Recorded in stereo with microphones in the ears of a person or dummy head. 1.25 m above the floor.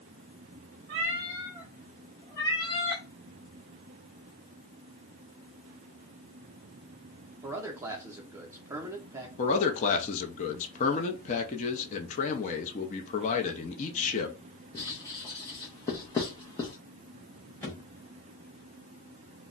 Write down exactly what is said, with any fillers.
For other classes of goods, permanent packages. For other classes of goods, permanent packages and tramways will be provided in each ship.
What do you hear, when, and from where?
0.9 s a cat meowing: 35° right (ahead or behind), 0.7 m; by 3.0 s 30° left (ahead or behind), 1.1 m
7.4 s a man speaking: 20° right (ahead or behind), 0.7 m
9.4 s a man speaking: 35° left (ahead or behind), 0.6 m
14.7 s writing: 20° left (ahead or behind), 0.6 m
17.6 s a thud: 10° left (ahead or behind), 0.5 m